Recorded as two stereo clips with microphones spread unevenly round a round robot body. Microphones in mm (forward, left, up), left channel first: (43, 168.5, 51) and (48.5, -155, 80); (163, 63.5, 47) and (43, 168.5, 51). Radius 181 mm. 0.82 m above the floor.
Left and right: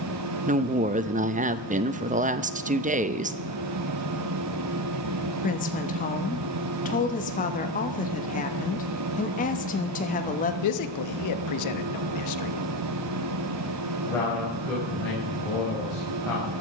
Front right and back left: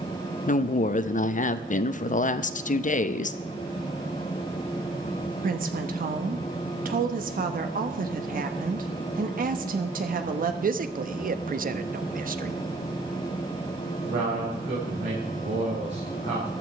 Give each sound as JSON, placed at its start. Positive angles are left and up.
{"t": 0.5, "sound": "a woman speaking", "azimuth_deg": -20, "distance_m": 0.8}
{"t": 5.4, "sound": "a woman speaking", "azimuth_deg": 150, "distance_m": 1.3}
{"t": 10.6, "sound": "a man speaking", "azimuth_deg": 110, "distance_m": 1.0}
{"t": 14.0, "sound": "a man speaking", "azimuth_deg": 175, "distance_m": 5.0}